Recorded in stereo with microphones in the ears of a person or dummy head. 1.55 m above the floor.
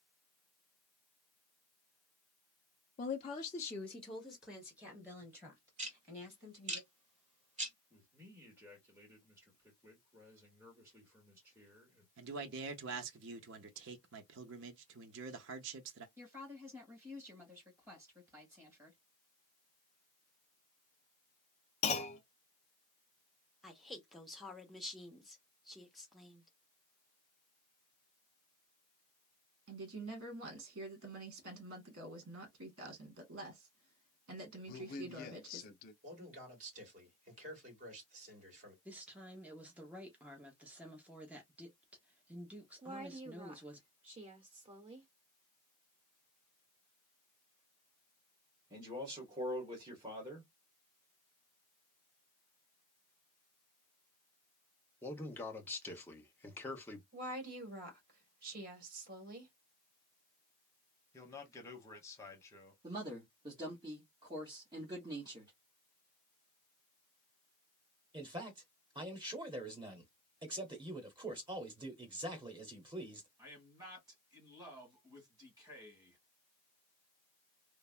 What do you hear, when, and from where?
3.0 s a woman speaking: 45° left (ahead or behind), 0.6 m; by 6.8 s 20° right (ahead or behind), 2.5 m
5.8 s ticking: 35° right (ahead or behind), 0.7 m
7.9 s a man speaking: 15° right (ahead or behind), 2 m
12.2 s a man speaking: 65° right (ahead or behind), 0.7 m
16.2 s a woman speaking: 15° right (ahead or behind), 2.5 m
21.8 s a clunk: 35° left (ahead or behind), 0.6 m
23.6 s a woman speaking: centre (ahead or behind), 0.9 m
29.7 s a woman speaking: 75° right (ahead or behind), 1.3 m
34.6 s a man speaking: 50° left (ahead or behind), 0.9 m
36.0 s a man speaking: 45° right (ahead or behind), 2.0 m
38.9 s a woman speaking: 5° right (ahead or behind), 0.8 m
42.8 s a woman speaking: 30° right (ahead or behind), 0.6 m
48.7 s a man speaking: 20° right (ahead or behind), 1.6 m
55.0 s a man speaking: 10° left (ahead or behind), 0.9 m
57.1 s a woman speaking: 55° right (ahead or behind), 1.5 m
61.1 s a man speaking: 15° left (ahead or behind), 1.1 m
62.8 s a man speaking: 25° right (ahead or behind), 1.3 m
68.1 s a man speaking: 20° right (ahead or behind), 0.8 m
73.4 s a man speaking: 20° right (ahead or behind), 2.5 m